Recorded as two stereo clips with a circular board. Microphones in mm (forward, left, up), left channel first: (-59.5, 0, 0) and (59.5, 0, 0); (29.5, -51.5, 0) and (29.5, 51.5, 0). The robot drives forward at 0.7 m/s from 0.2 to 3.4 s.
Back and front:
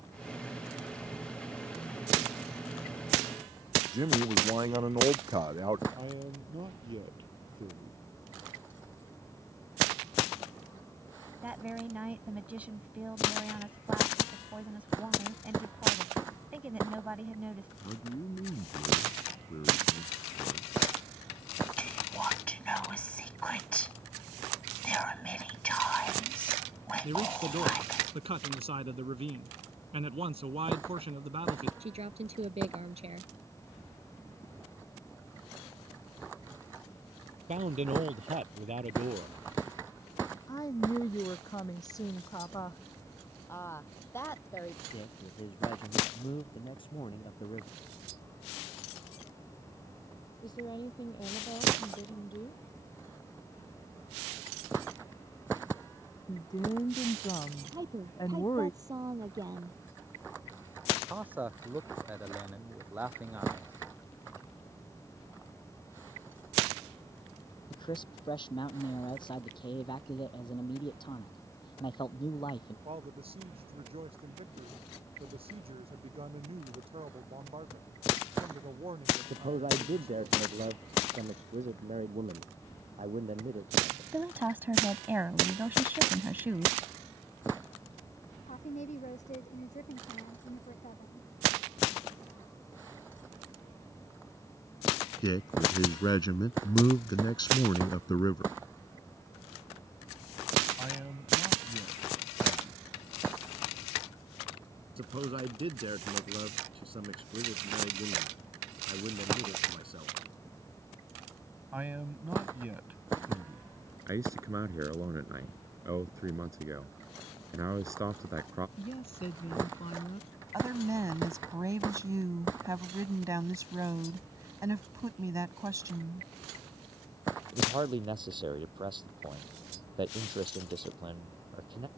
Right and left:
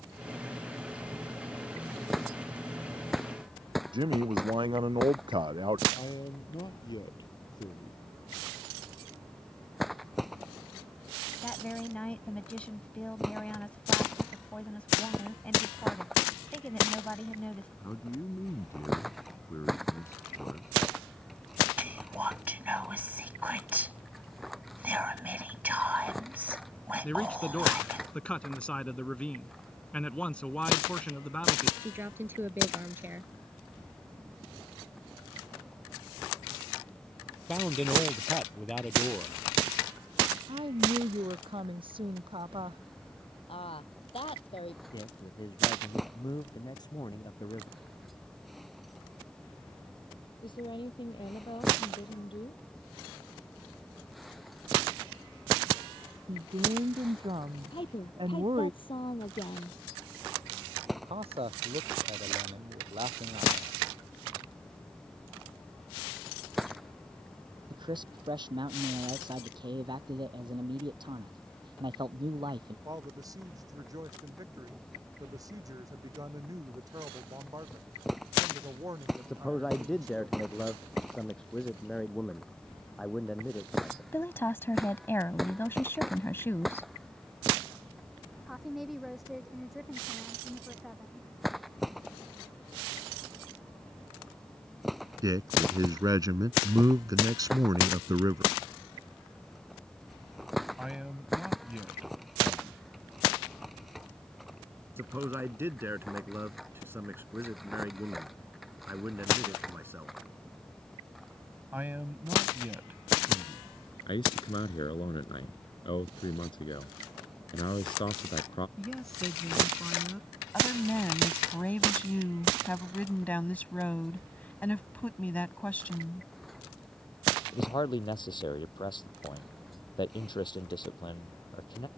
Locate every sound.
3.9 s a man speaking: 55° left
6.0 s a man speaking: 45° right
11.4 s a woman speaking: 45° right
17.8 s a man speaking: 145° right
21.8 s whispering: 125° left
27.0 s a man speaking: 10° right
31.8 s a woman speaking: 25° left
37.5 s a man speaking: 5° right
40.5 s a woman speaking: 125° left
43.5 s a woman speaking: 110° right
44.9 s a man speaking: 135° right
50.4 s a woman speaking: 125° right
56.3 s a woman speaking: 125° left
57.7 s a woman speaking: 60° right
61.0 s a man speaking: 75° left
67.7 s a man speaking: 130° left
72.8 s a man speaking: 35° left
79.3 s a man speaking: 5° right
84.1 s a woman speaking: 55° right
88.5 s a woman speaking: straight behind
95.2 s a man speaking: 135° left
100.8 s a man speaking: 25° left
105.0 s a man speaking: 30° left
111.7 s a man speaking: 50° left
114.1 s a man speaking: 60° right
118.8 s a woman speaking: 175° right
120.5 s a woman speaking: 30° right
127.5 s a man speaking: 50° right